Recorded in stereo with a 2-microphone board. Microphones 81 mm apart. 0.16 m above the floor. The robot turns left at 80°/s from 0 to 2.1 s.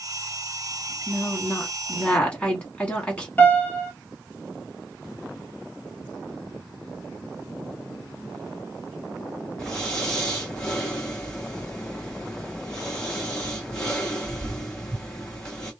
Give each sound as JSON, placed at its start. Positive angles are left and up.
{"t": 1.1, "sound": "a woman speaking", "side_deg": 25, "distance_m": 1.1}
{"t": 3.4, "sound": "a piano", "side_deg": 25, "distance_m": 0.8}
{"t": 9.6, "sound": "breathing", "side_deg": 10, "distance_m": 1.8}